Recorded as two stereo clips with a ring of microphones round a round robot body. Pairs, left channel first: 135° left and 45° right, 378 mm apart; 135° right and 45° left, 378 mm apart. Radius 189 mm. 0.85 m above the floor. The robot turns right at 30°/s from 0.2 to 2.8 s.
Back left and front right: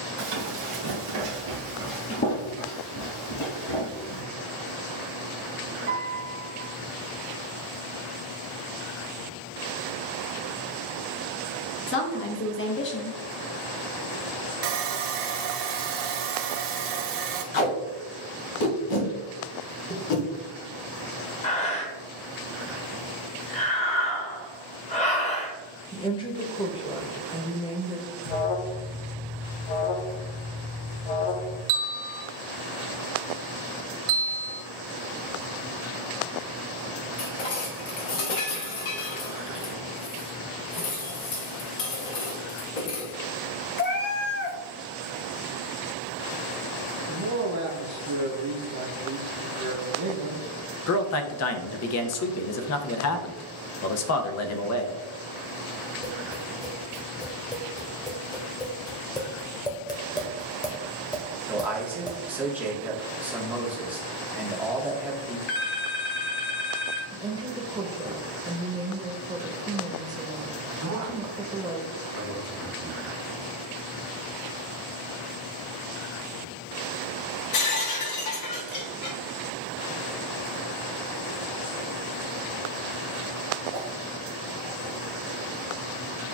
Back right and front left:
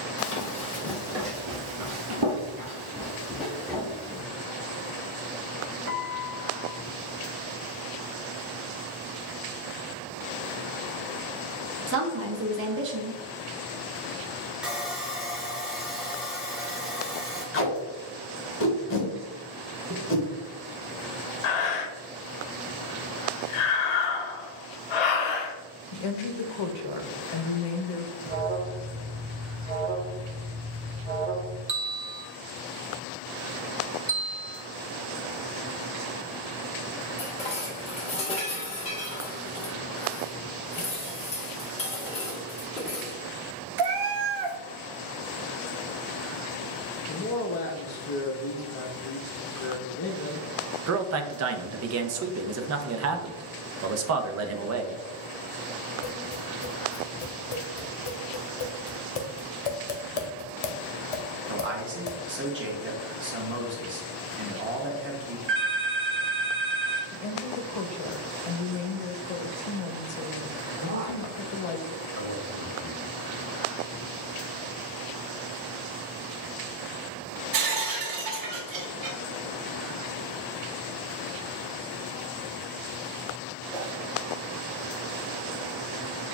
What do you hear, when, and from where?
0.2 s running footsteps: 80° right, 2 m; by 4.2 s 140° left, 3 m
5.9 s a piano: 5° right, 1.8 m
11.9 s a woman speaking: 90° left, 0.9 m
14.6 s sawing: 45° right, 0.7 m
17.5 s tape being pulled: 170° left, 1.4 m
21.4 s breathing: 150° right, 0.8 m
25.9 s a woman speaking: 150° right, 0.8 m
28.2 s an alarm: 110° left, 0.6 m
31.7 s a bell: 15° right, 0.8 m
34.1 s a bell: 25° right, 1.8 m
37.2 s dishes clattering: 150° left, 1.1 m
43.8 s a cat meowing: 75° left, 0.6 m
47.1 s a man speaking: 85° right, 0.7 m
50.9 s a man speaking: 90° left, 0.6 m
56.0 s tapping: 145° right, 0.8 m
61.5 s a man speaking: 35° left, 0.9 m
65.5 s a phone ringing: 105° left, 0.9 m
67.1 s a woman speaking: 125° right, 0.7 m
70.8 s a man speaking: 5° right, 1.8 m
77.5 s breaking glass: 90° left, 0.9 m
83.7 s a whoosh: 50° right, 1.1 m